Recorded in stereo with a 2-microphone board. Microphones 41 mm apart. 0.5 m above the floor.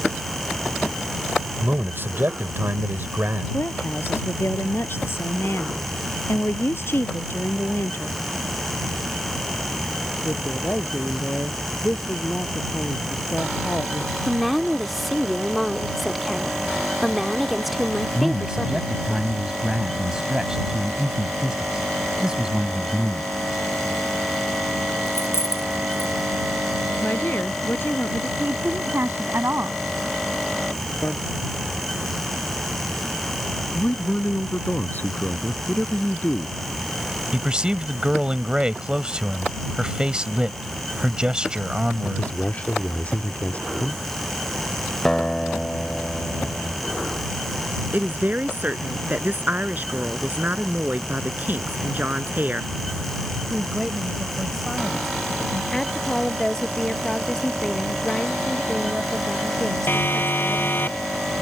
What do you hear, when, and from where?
1.6 s a man speaking: 60° right (ahead or behind)
3.5 s a woman speaking: 70° left (ahead or behind)
10.2 s a man speaking: 40° left (ahead or behind)
14.3 s a woman speaking: centre (ahead or behind)
18.1 s a man speaking: 20° right (ahead or behind)
25.1 s keys jangling: 85° left
27.0 s a woman speaking: 60° left (ahead or behind)
28.4 s a woman speaking: 60° right (ahead or behind)
31.0 s a bicycle bell: 45° left (ahead or behind)
33.8 s a man speaking: 45° left (ahead or behind)
37.3 s a man speaking: 20° right (ahead or behind)
42.2 s a man speaking: 35° left (ahead or behind)
45.0 s a guitar: 10° left (ahead or behind)
47.9 s a woman speaking: 45° right (ahead or behind)
53.5 s a woman speaking: 5° right (ahead or behind)
55.7 s a woman speaking: 15° left (ahead or behind)
59.9 s a siren: 55° left (ahead or behind)